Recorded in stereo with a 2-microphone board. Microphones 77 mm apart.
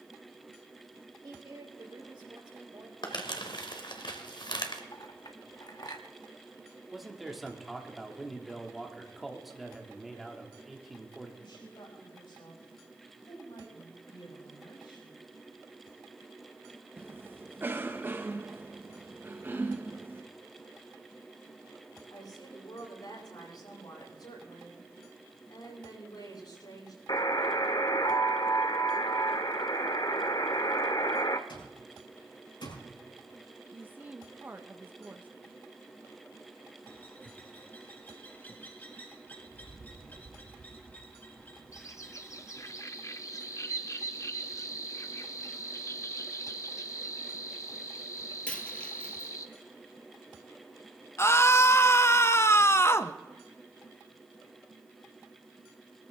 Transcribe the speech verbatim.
Wasn't there some talk about Windy Bill Walker Colts that had been made out of eighteen forty? I see the world at that time somewhat, certainly, and in many ways a strange. He seemed part of his force.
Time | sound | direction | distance
1.2 | a woman speaking | 75° right (ahead or behind) | 4 m
3.0 | crumpling | 75° left (ahead or behind) | 1.6 m
4.9 | a clink | 60° left (ahead or behind) | 1.2 m
6.9 | a man speaking | centre (ahead or behind) | 1.8 m
11.4 | a woman speaking | 75° left (ahead or behind) | 6 m
17.0 | a cough | 25° right (ahead or behind) | 1.1 m
22.1 | a woman speaking | 60° left (ahead or behind) | 9.5 m
27.1 | a buzzer | 60° left (ahead or behind) | 0.9 m
31.5 | an alarm clock | 90° left | 6.5 m
33.7 | a woman speaking | 20° right (ahead or behind) | 0.8 m
36.9 | a bird | 25° left (ahead or behind) | 1.7 m
41.7 | a bird | 40° left (ahead or behind) | 0.7 m
48.5 | a dropped coin | 15° left (ahead or behind) | 1.6 m
51.2 | a scream | 35° left (ahead or behind) | 0.7 m